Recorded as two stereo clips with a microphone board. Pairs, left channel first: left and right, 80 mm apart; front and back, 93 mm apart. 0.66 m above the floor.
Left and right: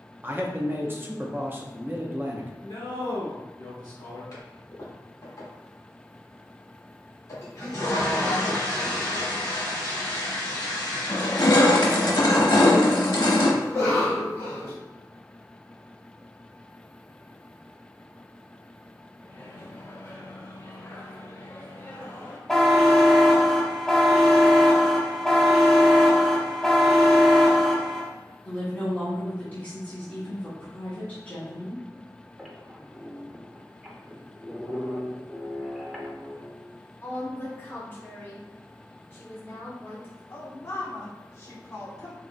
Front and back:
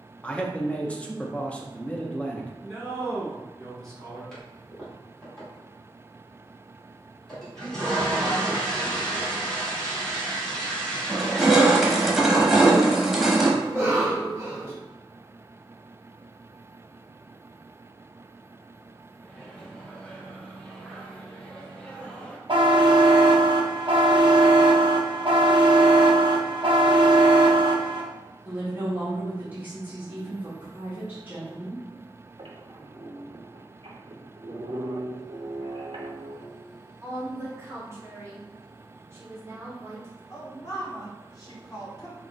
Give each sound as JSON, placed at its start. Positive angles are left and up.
{"t": 0.2, "sound": "a man speaking", "azimuth_deg": -60, "distance_m": 0.6}
{"t": 2.6, "sound": "a man speaking", "azimuth_deg": 85, "distance_m": 1.9}
{"t": 4.3, "sound": "a toilet flushing", "azimuth_deg": 80, "distance_m": 1.5}
{"t": 11.1, "sound": "crushing", "azimuth_deg": 95, "distance_m": 0.8}
{"t": 13.6, "sound": "a cough", "azimuth_deg": 130, "distance_m": 1.6}
{"t": 19.2, "sound": "a microwave", "azimuth_deg": 65, "distance_m": 0.6}
{"t": 22.5, "sound": "a buzzer", "azimuth_deg": 175, "distance_m": 0.6}
{"t": 28.4, "sound": "a woman speaking", "azimuth_deg": 135, "distance_m": 1.2}
{"t": 32.4, "sound": "a squeak", "azimuth_deg": -175, "distance_m": 0.7}
{"t": 37.0, "sound": "a woman speaking", "azimuth_deg": 135, "distance_m": 1.3}
{"t": 40.3, "sound": "a woman speaking", "azimuth_deg": 45, "distance_m": 1.3}